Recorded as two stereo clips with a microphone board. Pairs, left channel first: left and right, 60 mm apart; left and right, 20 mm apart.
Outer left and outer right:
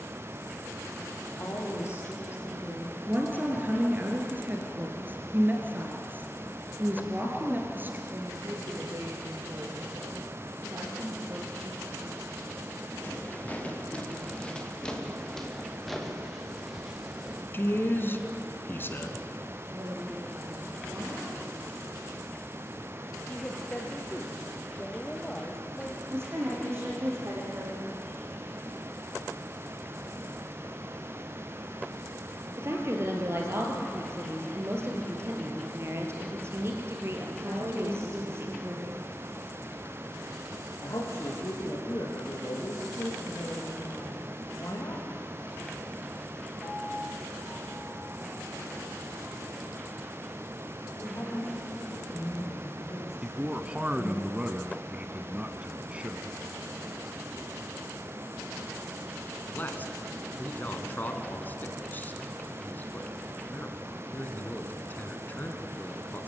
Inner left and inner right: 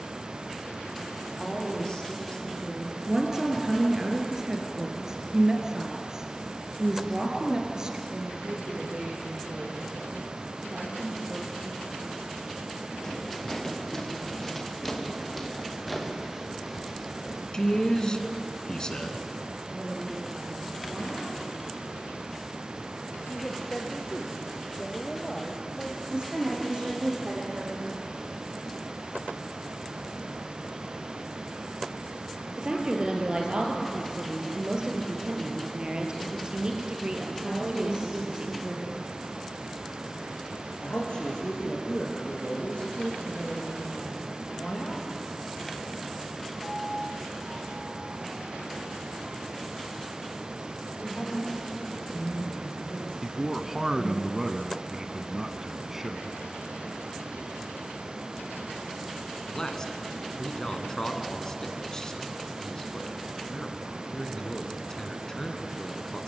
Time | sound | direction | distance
1.4 | a woman speaking | 45° left (ahead or behind) | 6 m
3.1 | a woman speaking | 30° right (ahead or behind) | 3 m
8.1 | a woman speaking | 50° right (ahead or behind) | 3 m
13.0 | footsteps | 25° left (ahead or behind) | 4 m
17.5 | a man speaking | 35° left (ahead or behind) | 2 m
19.6 | a woman speaking | 60° right (ahead or behind) | 7.5 m
23.3 | a woman speaking | 15° left (ahead or behind) | 3 m
26.1 | a woman speaking | 45° right (ahead or behind) | 9 m
32.6 | a woman speaking | 45° right (ahead or behind) | 4 m
37.5 | a woman speaking | 45° right (ahead or behind) | 2.5 m
40.8 | a man speaking | 65° left (ahead or behind) | 4.5 m
43.2 | a woman speaking | 55° left (ahead or behind) | 7.5 m
46.6 | a piano | 30° left (ahead or behind) | 3.5 m
50.9 | a woman speaking | 45° left (ahead or behind) | 8 m
53.2 | a man speaking | 20° right (ahead or behind) | 1.0 m
59.5 | a man speaking | 30° left (ahead or behind) | 2.0 m